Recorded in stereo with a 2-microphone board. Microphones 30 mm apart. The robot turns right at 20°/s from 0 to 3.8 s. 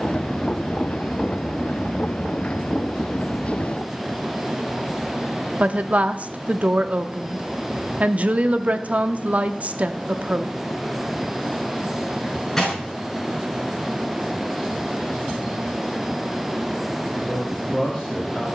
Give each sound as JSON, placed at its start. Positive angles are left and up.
{"t": 5.6, "sound": "a woman speaking", "side_deg": -55, "distance_m": 0.8}
{"t": 12.6, "sound": "knocking", "side_deg": 10, "distance_m": 5.5}
{"t": 17.3, "sound": "a man speaking", "side_deg": 15, "distance_m": 2.5}